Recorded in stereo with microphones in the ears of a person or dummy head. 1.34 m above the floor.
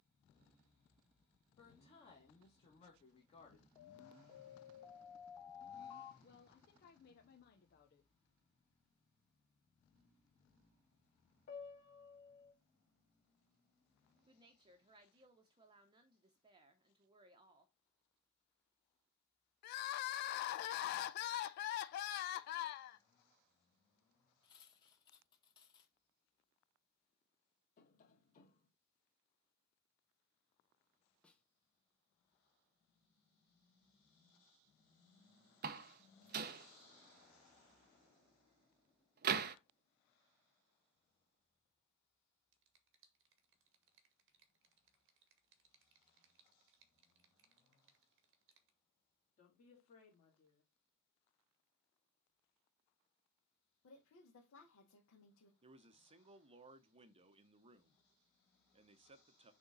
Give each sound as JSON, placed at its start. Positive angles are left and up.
{"t": 1.6, "sound": "a woman speaking", "side_deg": 30, "distance_m": 1.5}
{"t": 3.8, "sound": "an alarm", "side_deg": 30, "distance_m": 2.0}
{"t": 6.2, "sound": "a woman speaking", "side_deg": 50, "distance_m": 0.9}
{"t": 11.5, "sound": "a piano", "side_deg": 45, "distance_m": 1.0}
{"t": 14.3, "sound": "a woman speaking", "side_deg": -25, "distance_m": 0.7}
{"t": 19.6, "sound": "crying", "side_deg": 50, "distance_m": 0.6}
{"t": 24.4, "sound": "cutlery clinking", "side_deg": 25, "distance_m": 1.5}
{"t": 27.8, "sound": "tapping", "side_deg": 45, "distance_m": 1.7}
{"t": 31.2, "sound": "a snare drum", "side_deg": 5, "distance_m": 1.0}
{"t": 35.6, "sound": "a door slam", "side_deg": -50, "distance_m": 0.6}
{"t": 42.5, "sound": "a finger snap", "side_deg": -65, "distance_m": 1.4}
{"t": 49.4, "sound": "a woman speaking", "side_deg": 45, "distance_m": 3.0}
{"t": 53.8, "sound": "a woman speaking", "side_deg": 80, "distance_m": 1.9}
{"t": 55.6, "sound": "a man speaking", "side_deg": -35, "distance_m": 0.6}